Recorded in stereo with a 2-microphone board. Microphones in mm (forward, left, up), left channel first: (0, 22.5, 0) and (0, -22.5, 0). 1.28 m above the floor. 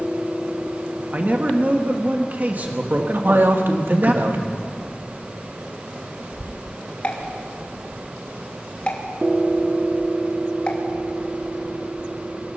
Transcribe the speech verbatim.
I never know but one case of a broken heart. I often think about him.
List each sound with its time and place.
1.1 s a man speaking: 40° right (ahead or behind), 1.5 m
3.1 s a man speaking: 50° right (ahead or behind), 1.8 m
7.0 s a pop: 25° left (ahead or behind), 2.5 m